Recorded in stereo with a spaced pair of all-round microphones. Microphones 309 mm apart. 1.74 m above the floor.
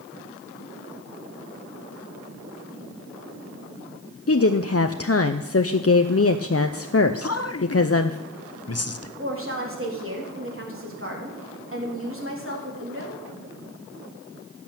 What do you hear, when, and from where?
4.3 s a woman speaking: 50° left (ahead or behind), 0.6 m
7.2 s a man speaking: 50° left (ahead or behind), 0.9 m
9.2 s a woman speaking: 45° right (ahead or behind), 3.5 m